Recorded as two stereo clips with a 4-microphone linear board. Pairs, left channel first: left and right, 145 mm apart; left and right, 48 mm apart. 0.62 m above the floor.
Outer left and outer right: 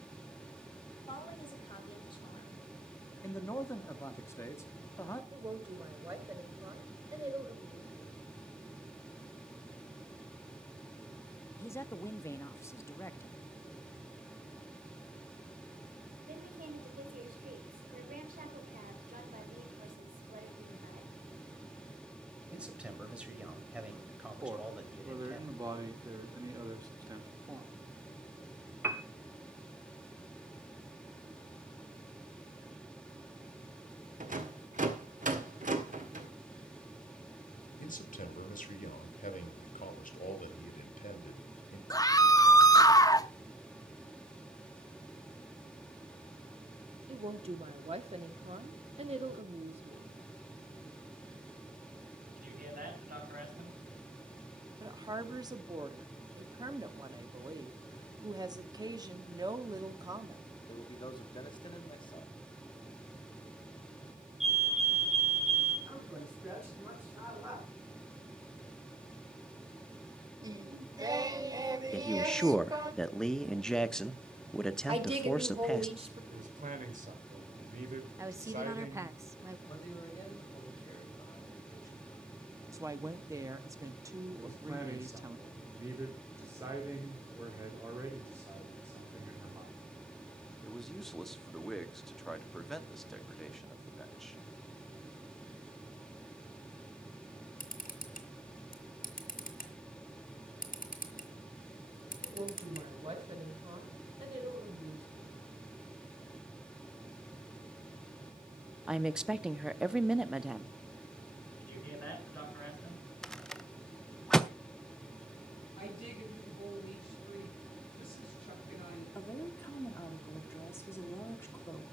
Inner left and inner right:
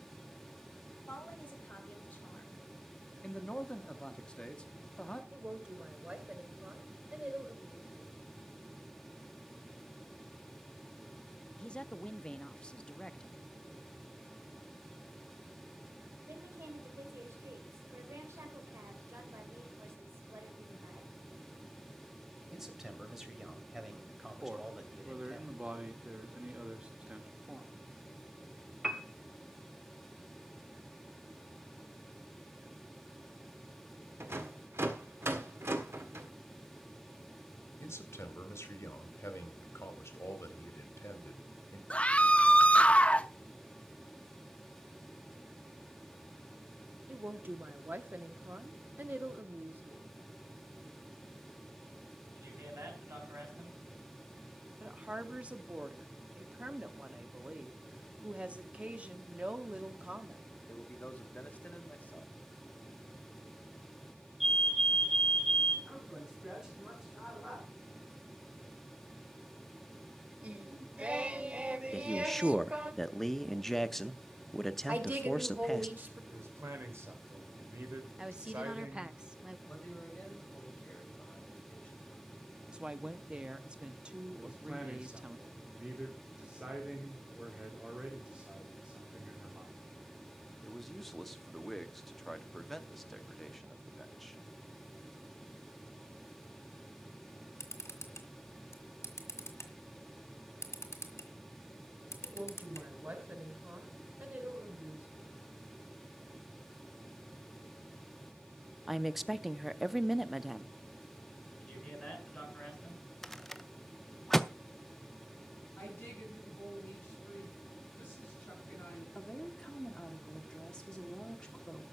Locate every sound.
1.1 s a woman speaking: 30° left (ahead or behind), 3.5 m
3.2 s a man speaking: 20° left (ahead or behind), 1.2 m
5.3 s a woman speaking: 35° right (ahead or behind), 2.5 m
11.6 s a man speaking: 20° left (ahead or behind), 0.5 m
16.3 s a woman speaking: 70° right (ahead or behind), 2.5 m
22.5 s a man speaking: 10° right (ahead or behind), 2.5 m
24.4 s a man speaking: 25° right (ahead or behind), 1.2 m
28.8 s a piano: 15° right (ahead or behind), 0.9 m
34.2 s a rattle: 65° right (ahead or behind), 1.7 m
37.8 s a man speaking: 65° left (ahead or behind), 1.9 m
41.9 s a scream: 25° left (ahead or behind), 0.7 m
47.1 s a woman speaking: 45° right (ahead or behind), 0.9 m
52.4 s a man speaking: 80° right, 5.5 m
54.8 s a woman speaking: 30° right (ahead or behind), 1.0 m
60.7 s a man speaking: 35° left (ahead or behind), 1.1 m
64.4 s a fire alarm: 5° right (ahead or behind), 3 m
65.8 s a man speaking: 5° right (ahead or behind), 5 m
70.4 s singing: 25° right (ahead or behind), 0.6 m
71.9 s a man speaking: 5° left (ahead or behind), 0.7 m
74.9 s a woman speaking: 40° right (ahead or behind), 2 m
76.3 s a man speaking: 65° right (ahead or behind), 2.5 m
78.2 s a woman speaking: 20° right (ahead or behind), 0.7 m
79.7 s a man speaking: 25° left (ahead or behind), 4 m
82.7 s a woman speaking: 20° right (ahead or behind), 0.7 m
84.4 s a man speaking: 20° right (ahead or behind), 2 m
90.6 s a man speaking: centre (ahead or behind), 1.0 m
97.6 s a camera shutter: 75° left (ahead or behind), 1.7 m
102.2 s a woman speaking: 45° right (ahead or behind), 3.5 m
108.9 s a woman speaking: 5° right (ahead or behind), 0.6 m
111.6 s a man speaking: 15° left (ahead or behind), 8 m
113.2 s a rattle: 5° left (ahead or behind), 0.5 m
115.8 s a woman speaking: 40° left (ahead or behind), 8 m
119.2 s a woman speaking: 15° left (ahead or behind), 1.5 m